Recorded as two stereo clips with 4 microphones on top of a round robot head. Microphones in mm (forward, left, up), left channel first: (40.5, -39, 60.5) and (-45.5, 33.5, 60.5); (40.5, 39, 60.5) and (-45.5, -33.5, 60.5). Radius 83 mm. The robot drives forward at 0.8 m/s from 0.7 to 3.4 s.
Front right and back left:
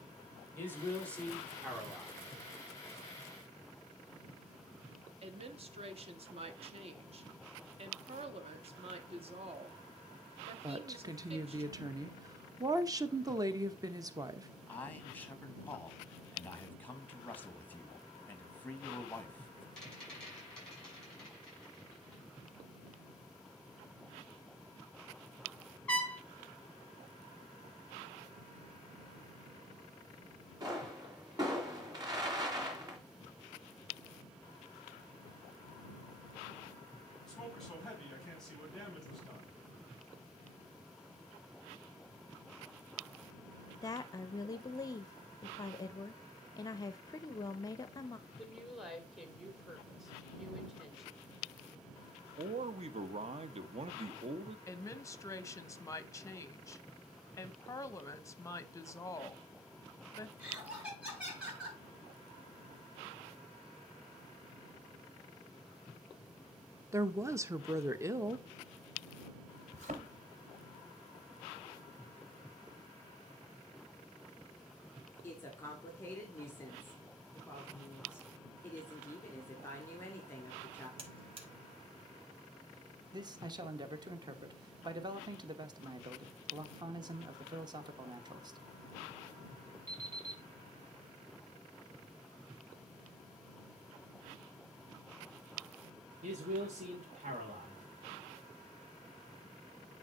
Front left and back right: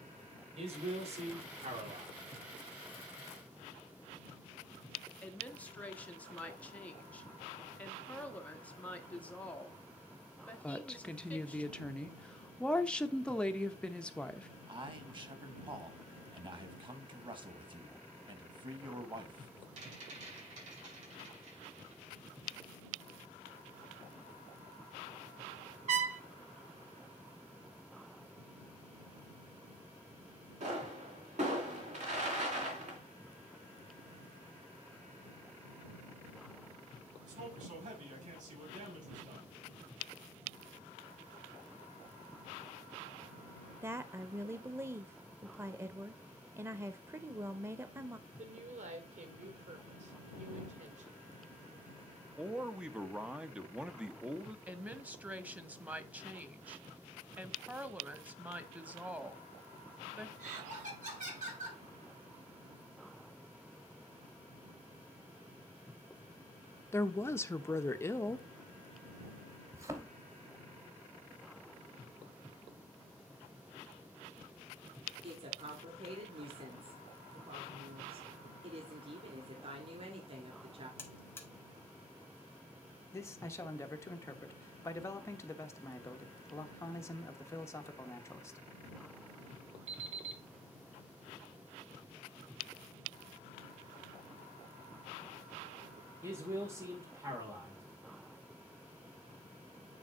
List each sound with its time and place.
0.6 s a man speaking: 110° right, 3 m; by 2.2 s 130° right, 3.5 m
5.2 s a woman speaking: 115° left, 1.2 m
10.6 s a woman speaking: 115° left, 0.8 m
14.7 s a man speaking: 110° right, 1.6 m
19.8 s a rattle: 125° right, 5.5 m
25.9 s a trumpet: 120° right, 1.1 m
30.6 s a pop: 160° right, 3 m
37.2 s a man speaking: 125° right, 6 m
43.8 s a woman speaking: 80° right, 0.5 m
48.3 s a woman speaking: 130° right, 1.9 m
52.4 s a man speaking: 140° left, 0.7 m
54.7 s a woman speaking: 75° right, 0.9 m
60.4 s laughter: 135° right, 5 m
66.9 s a woman speaking: 95° left, 0.7 m
69.7 s a thud: 160° left, 0.7 m
75.2 s a woman speaking: 110° right, 2.5 m
81.0 s a buzzer: 110° left, 1.5 m
83.1 s a man speaking: 100° left, 1.1 m
89.9 s an alarm clock: 160° right, 2.5 m
96.2 s a man speaking: 150° left, 2 m